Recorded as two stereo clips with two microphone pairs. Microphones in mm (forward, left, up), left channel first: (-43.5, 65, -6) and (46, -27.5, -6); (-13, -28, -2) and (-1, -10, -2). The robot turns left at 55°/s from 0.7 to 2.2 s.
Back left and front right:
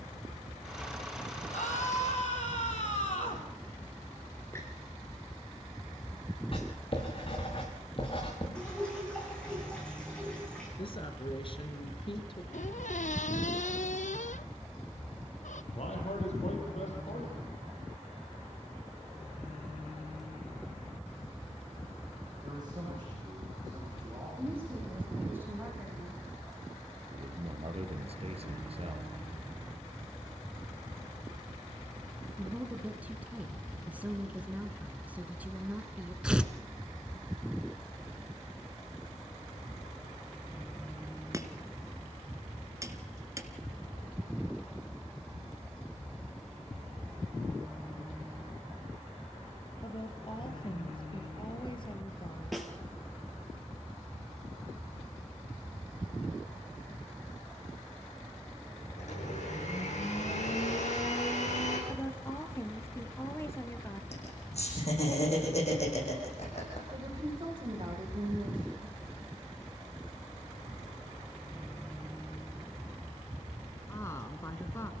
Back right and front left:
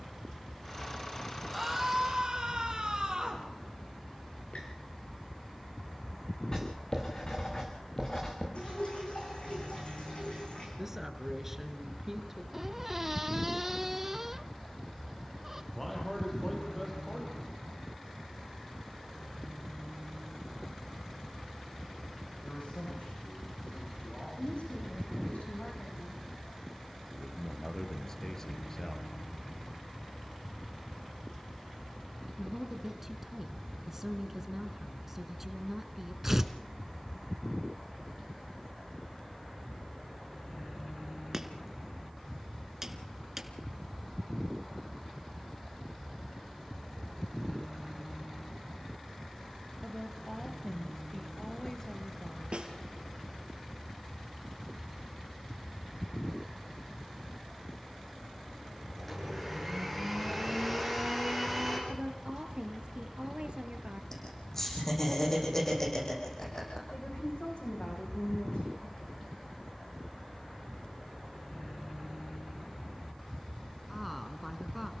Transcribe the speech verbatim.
This operation, Pete took... My heart is quite the best poison. There was so much wrong. Newspapers published remarkably. With none other than Stacy himself. You hold a bit too tight, and so make his mouth hard, so that you will not be... Above all things, be always on your guard. Above all things, be always on your guard. They were consulting about it in the entry. Ah, Bonjour Fox.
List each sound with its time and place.
1.5 s a scream: 150° left, 4 m; by 3.5 s 115° left, 4 m
4.5 s a squeak: 155° right, 5.5 m
6.5 s writing: straight behind, 4 m
8.6 s dripping: 145° right, 6 m
10.8 s a woman speaking: 120° left, 2 m
12.5 s a squeak: 135° left, 0.7 m
15.7 s a man speaking: 160° left, 5 m
22.4 s a man speaking: 100° right, 9.5 m
24.4 s a woman speaking: 120° right, 6 m
27.1 s a man speaking: 60° right, 2.5 m
32.4 s a woman speaking: 10° left, 1.5 m
36.2 s tearing paper: 25° left, 1.1 m
41.3 s chopping: straight ahead, 1.8 m
49.8 s a woman speaking: 175° left, 2 m
52.5 s a snare drum: 45° left, 3 m
59.0 s a blender: 155° left, 7.5 m
61.9 s a woman speaking: 65° left, 2.5 m
64.1 s laughter: 165° left, 6.5 m
66.9 s a woman speaking: 95° right, 8 m
73.9 s a woman speaking: 150° left, 1.1 m